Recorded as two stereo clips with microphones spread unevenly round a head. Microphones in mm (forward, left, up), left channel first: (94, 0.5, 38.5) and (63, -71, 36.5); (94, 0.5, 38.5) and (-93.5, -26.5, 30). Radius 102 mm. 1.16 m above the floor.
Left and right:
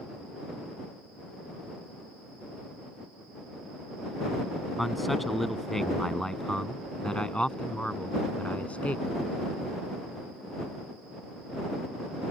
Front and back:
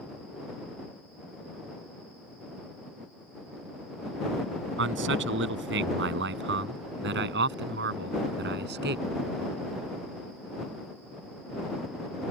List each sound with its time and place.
4.8 s a man speaking: 155° left; by 8.9 s 150° left